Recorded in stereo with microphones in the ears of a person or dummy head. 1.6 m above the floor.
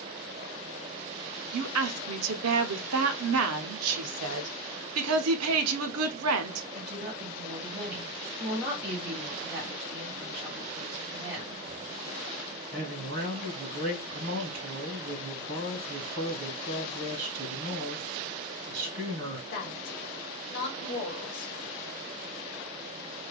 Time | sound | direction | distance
1.5 | a woman speaking | 90° right | 0.6 m
6.7 | a woman speaking | 15° right (ahead or behind) | 2.0 m
12.7 | a man speaking | 65° right (ahead or behind) | 1.4 m
19.5 | a woman speaking | 60° left (ahead or behind) | 1.0 m